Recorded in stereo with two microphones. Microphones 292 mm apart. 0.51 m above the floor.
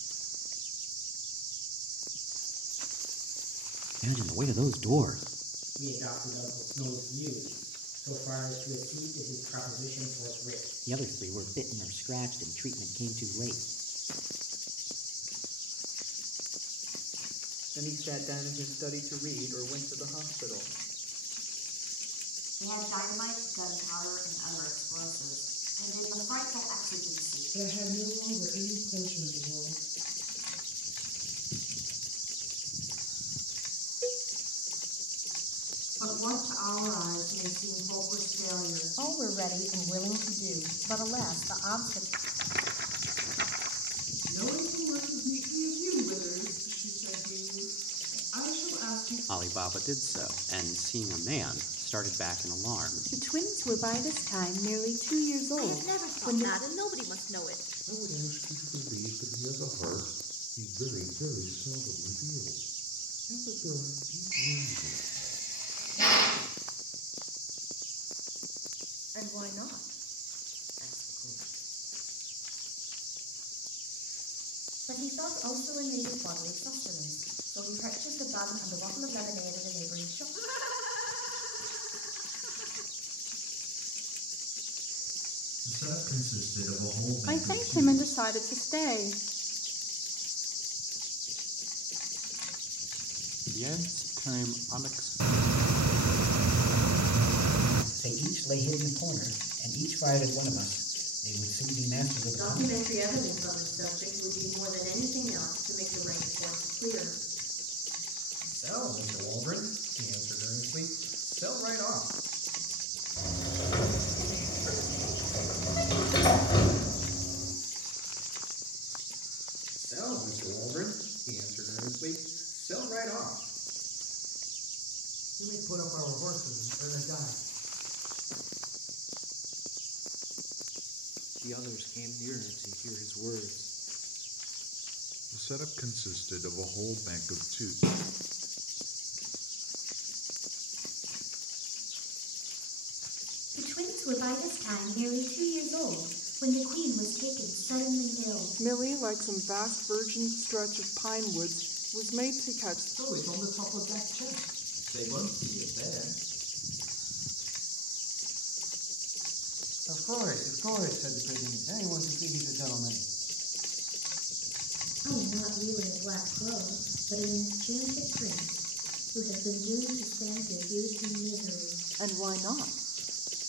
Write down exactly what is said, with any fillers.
Imagine the weight of those doors. We adopted Uncle Snow's views, so far as to accede to his proposition forthwith. The other three were bitten or scratched and treatment came too late. Then he sat down in his study to read or went to the hospital. They had dynamite, gunpowder, and other explosives, and in the frightful exigency. But I had no longer any pleasure in the world. But what to our eyes may seem hopeless failure. All we're ready and willing to do, but alas, the obstacle. Knowing who works as neatly as you, Withers, she said gaily, I shall ask you. Ali Baba did so, and seeing a man, started back in alarm. The twins were by this time nearly two years old. I have never thought that, and nobody must know it. I would ask you to believe that he has a heart he very, very seldom reveals, and that there are deep wounds. And why not? Asked the queen. But he thought also in need of bodily sustenance, so he purchased a bun and a bottle of lemonade at a neighbouring shop. The setup consisted of a whole I thanked him and decided to stay. The ants came unexpectedly. They each lay hid in a corner, and each fired at one of us. They would soon be masters of the documentary evidence on the subject would be more than anything else to make the rank force clear. Sell, Mister Waldron, he answered earnestly. Sell right off. Sell, Mister Waldron, he answered earnestly. Sell right off. We may put up our horses and earn a dime. The others came nearer to hear his words. The setup consisted of a whole bank of tooth. The twins were by this time nearly two years old when the queen was taken suddenly ill. Millie, like some vast virgin stretch of pine woods, was made to catch. Oh, it's on the top of that chest. They won't see it there. Of course, of course, said the president. Anyone can see he's a gentleman. I am not really a black crow, but an enchanted prince who has been doomed to spend his youth in misery. And why not?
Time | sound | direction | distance
4.0 | a man speaking | 25° right (ahead or behind) | 0.7 m
5.8 | a man speaking | 50° right (ahead or behind) | 4 m
10.9 | a man speaking | 25° right (ahead or behind) | 1.1 m
17.8 | a man speaking | 10° right (ahead or behind) | 1.9 m
22.6 | a woman speaking | 60° right (ahead or behind) | 3.5 m
27.5 | a woman speaking | 20° right (ahead or behind) | 9.5 m
34.0 | a cowbell | 5° right (ahead or behind) | 0.7 m
36.0 | a woman speaking | 65° right (ahead or behind) | 6 m
39.0 | a woman speaking | 10° left (ahead or behind) | 2 m
42.1 | a rattle | 35° right (ahead or behind) | 0.9 m
44.3 | a woman speaking | 70° right (ahead or behind) | 6 m
49.3 | a man speaking | centre (ahead or behind) | 0.7 m
53.1 | a woman speaking | 10° left (ahead or behind) | 1.1 m
55.6 | a woman speaking | 40° left (ahead or behind) | 1.2 m
57.9 | a man speaking | 40° right (ahead or behind) | 1.9 m
64.3 | a drill | 10° left (ahead or behind) | 7.5 m
69.1 | a woman speaking | 35° left (ahead or behind) | 1.6 m
74.9 | a woman speaking | 40° right (ahead or behind) | 3 m
80.3 | laughter | 50° left (ahead or behind) | 1.0 m
85.7 | a man speaking | 80° right | 6.5 m
87.3 | a woman speaking | 10° left (ahead or behind) | 0.9 m
93.5 | a man speaking | 15° right (ahead or behind) | 1.1 m
95.2 | a hiss | 65° right (ahead or behind) | 0.6 m
97.9 | a man speaking | 30° left (ahead or behind) | 2.5 m
102.4 | a woman speaking | 40° right (ahead or behind) | 7.5 m
108.5 | a man speaking | 40° right (ahead or behind) | 2.5 m
113.2 | a sliding door | 15° left (ahead or behind) | 2.5 m
119.8 | a man speaking | centre (ahead or behind) | 7 m
125.4 | a man speaking | 65° right (ahead or behind) | 2.5 m
131.4 | a man speaking | 35° left (ahead or behind) | 1.3 m
135.3 | a man speaking | 40° right (ahead or behind) | 0.8 m
137.8 | a snare drum | 75° right (ahead or behind) | 2.5 m
143.6 | a woman speaking | 45° right (ahead or behind) | 3.5 m
148.6 | a woman speaking | 5° right (ahead or behind) | 1.0 m
153.0 | a man speaking | 15° right (ahead or behind) | 4.5 m
159.9 | a man speaking | 10° right (ahead or behind) | 3 m
165.0 | a woman speaking | 15° right (ahead or behind) | 6 m
172.0 | a woman speaking | 15° right (ahead or behind) | 1.0 m